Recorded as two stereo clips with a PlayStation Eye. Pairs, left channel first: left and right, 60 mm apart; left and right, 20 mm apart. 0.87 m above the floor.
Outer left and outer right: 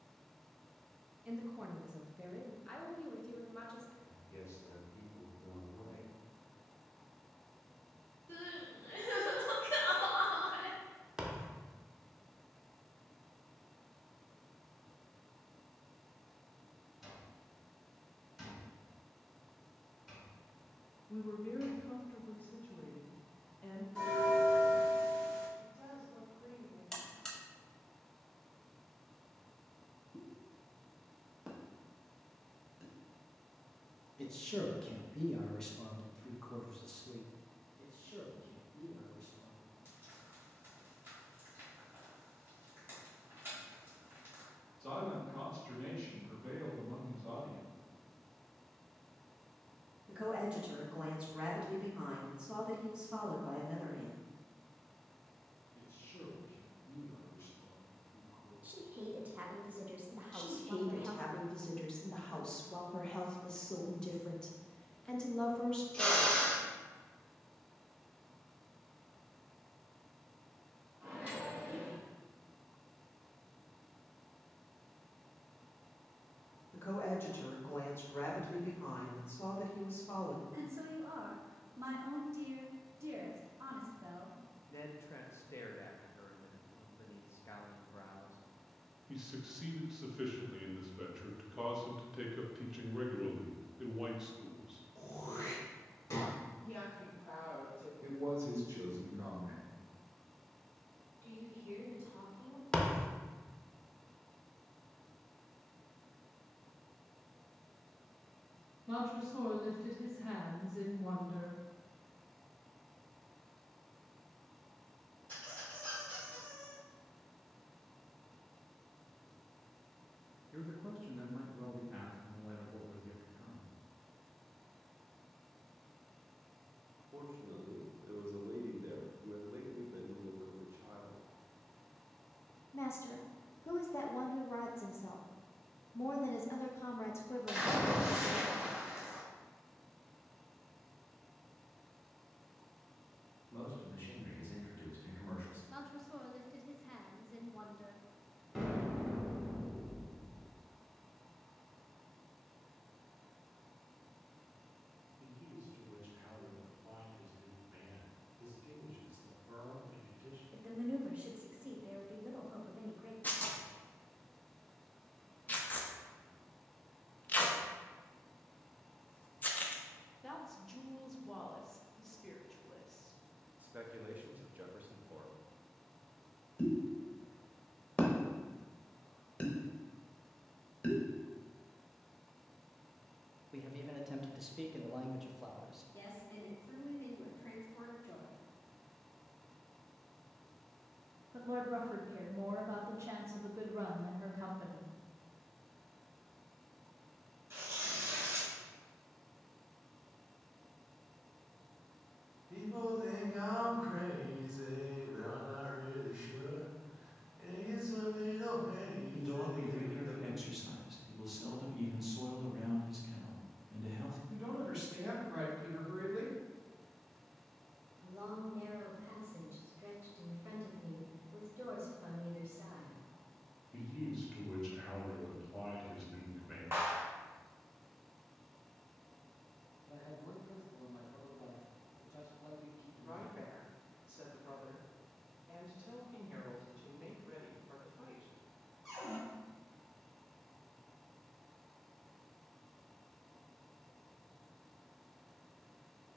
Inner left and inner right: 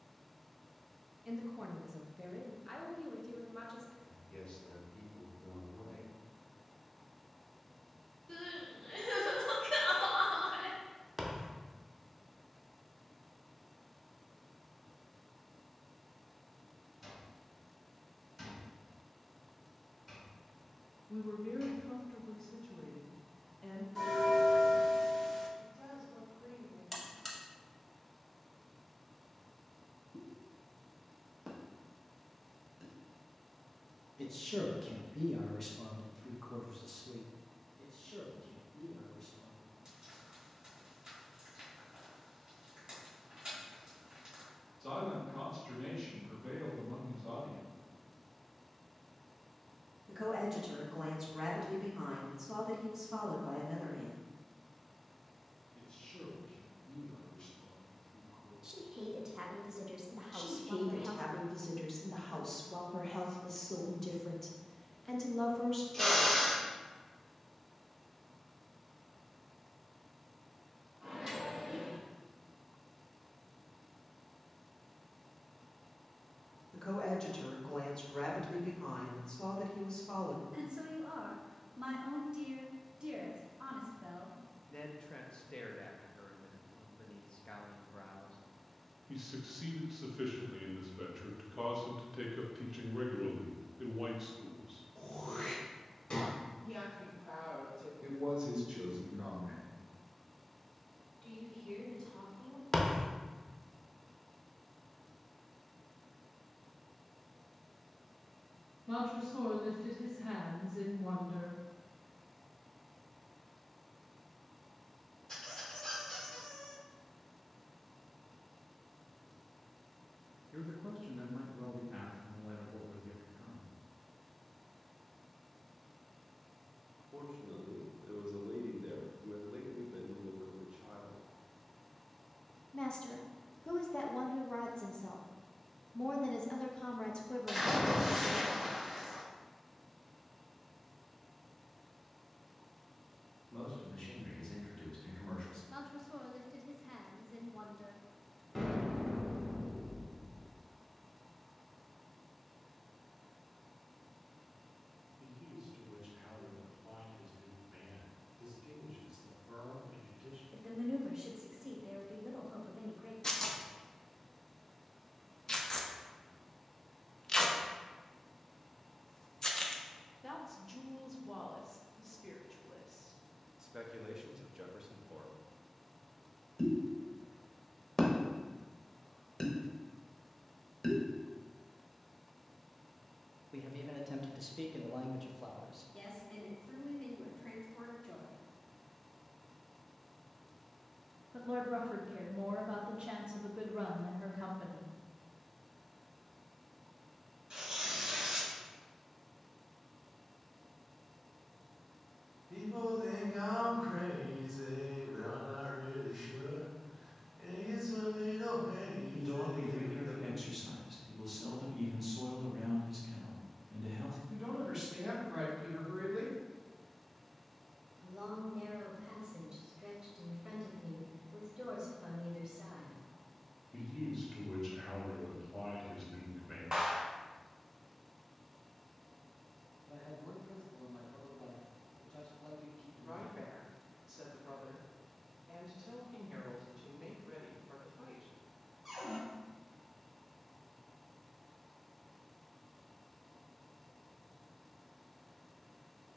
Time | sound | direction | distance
1.2 | a woman speaking | 15° right (ahead or behind) | 0.5 m
2.6 | a woman speaking | 15° left (ahead or behind) | 0.8 m
4.0 | a man speaking | 55° left (ahead or behind) | 1.3 m
8.3 | crying | 35° left (ahead or behind) | 1.6 m
11.2 | a thud | 15° right (ahead or behind) | 0.6 m
17.0 | an alarm clock | centre (ahead or behind) | 1.8 m
21.1 | a woman speaking | 25° left (ahead or behind) | 0.8 m
23.9 | a bell | 15° left (ahead or behind) | 1.2 m
25.6 | a woman speaking | 25° right (ahead or behind) | 1.7 m
26.9 | a buzzer | 10° left (ahead or behind) | 0.7 m
30.1 | a pop | 10° right (ahead or behind) | 0.8 m
34.2 | a man speaking | 10° left (ahead or behind) | 0.7 m
37.8 | a man speaking | 15° left (ahead or behind) | 1.5 m
39.9 | frying | 35° right (ahead or behind) | 1.9 m
44.8 | a man speaking | 10° right (ahead or behind) | 2.0 m
50.1 | a woman speaking | 15° right (ahead or behind) | 1.1 m
55.8 | a man speaking | 45° left (ahead or behind) | 1.2 m
58.6 | a woman speaking | 30° right (ahead or behind) | 0.7 m
60.3 | a woman speaking | 15° left (ahead or behind) | 0.6 m
65.9 | a drill | 20° left (ahead or behind) | 0.7 m
71.0 | a microwave | 25° right (ahead or behind) | 1.6 m
76.7 | a woman speaking | 45° left (ahead or behind) | 0.9 m
80.5 | a woman speaking | 55° right (ahead or behind) | 0.6 m
84.7 | a man speaking | 50° left (ahead or behind) | 0.6 m
89.1 | a man speaking | 5° right (ahead or behind) | 0.7 m
95.0 | throat clearing | 60° left (ahead or behind) | 1.4 m
96.6 | a woman speaking | 25° left (ahead or behind) | 0.8 m
98.0 | a man speaking | 50° right (ahead or behind) | 0.9 m
101.2 | a woman speaking | 40° left (ahead or behind) | 2.0 m
102.7 | a thud | 15° left (ahead or behind) | 0.5 m
108.9 | a woman speaking | 5° right (ahead or behind) | 0.9 m
115.3 | a squeak | 30° left (ahead or behind) | 1.5 m
120.5 | a man speaking | 5° left (ahead or behind) | 0.6 m
127.1 | a man speaking | 45° right (ahead or behind) | 0.8 m
132.7 | a woman speaking | 50° left (ahead or behind) | 0.5 m
137.5 | a splash | 15° right (ahead or behind) | 1.0 m
143.5 | a man speaking | 40° left (ahead or behind) | 1.4 m
145.7 | a woman speaking | 5° left (ahead or behind) | 0.6 m
148.6 | an explosion | centre (ahead or behind) | 1.4 m
155.2 | a man speaking | 30° right (ahead or behind) | 1.1 m
160.5 | a woman speaking | 20° right (ahead or behind) | 0.8 m
163.2 | tearing paper | 30° left (ahead or behind) | 0.5 m
170.2 | a woman speaking | 5° left (ahead or behind) | 0.7 m
173.6 | a man speaking | 30° right (ahead or behind) | 0.5 m
176.6 | a pop | 25° left (ahead or behind) | 0.7 m
183.5 | a man speaking | 5° right (ahead or behind) | 0.6 m
185.9 | a woman speaking | 45° left (ahead or behind) | 0.9 m
191.3 | a woman speaking | 55° right (ahead or behind) | 0.6 m
197.5 | tearing paper | 45° right (ahead or behind) | 1.4 m
202.5 | singing | 10° right (ahead or behind) | 1.1 m
209.1 | a man speaking | 5° right (ahead or behind) | 0.9 m
214.3 | a man speaking | 10° right (ahead or behind) | 1.8 m
218.0 | a woman speaking | 40° right (ahead or behind) | 1.5 m
223.7 | a man speaking | 5° left (ahead or behind) | 1.4 m
226.7 | a clap | 40° right (ahead or behind) | 1.4 m
229.9 | a man speaking | 70° left (ahead or behind) | 1.3 m
233.0 | a woman speaking | 20° right (ahead or behind) | 1.9 m
238.8 | a cupboard door | 5° right (ahead or behind) | 1.8 m